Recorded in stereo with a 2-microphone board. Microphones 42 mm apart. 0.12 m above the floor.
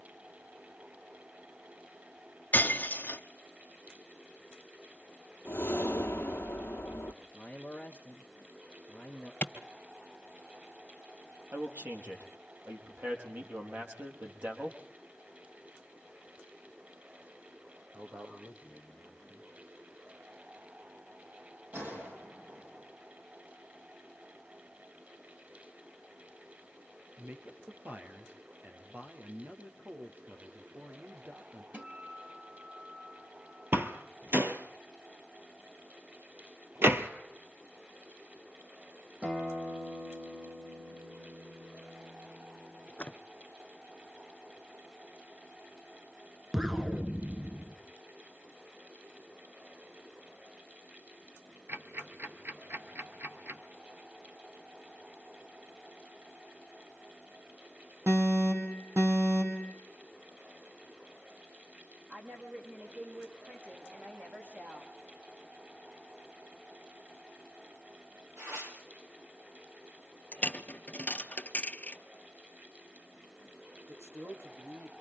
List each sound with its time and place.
2.5 s breaking glass: 45° left (ahead or behind), 1.3 m
5.5 s a whoosh: 70° left (ahead or behind), 1.7 m
7.2 s a man speaking: 30° left (ahead or behind), 1.4 m
9.4 s a clap: 40° left (ahead or behind), 1.8 m
11.5 s a man speaking: 50° right (ahead or behind), 4 m
17.9 s a man speaking: 60° right (ahead or behind), 4.5 m
21.7 s a gunshot: 60° right (ahead or behind), 5.5 m
27.2 s a man speaking: 50° right (ahead or behind), 2 m
31.7 s a guitar: 35° right (ahead or behind), 3 m
33.7 s a door slam: 60° right (ahead or behind), 1.6 m
39.2 s a guitar: 30° right (ahead or behind), 3.5 m
42.9 s a splash: 35° left (ahead or behind), 0.6 m
46.5 s an explosion: 15° right (ahead or behind), 1.4 m
51.7 s ticking: 55° right (ahead or behind), 1.3 m
58.1 s an alarm: 70° right (ahead or behind), 4 m
62.1 s a woman speaking: 40° right (ahead or behind), 7 m
68.4 s tearing paper: 80° right, 5 m
70.3 s a dropped coin: 35° left (ahead or behind), 1.0 m
73.9 s a man speaking: 75° right (ahead or behind), 5 m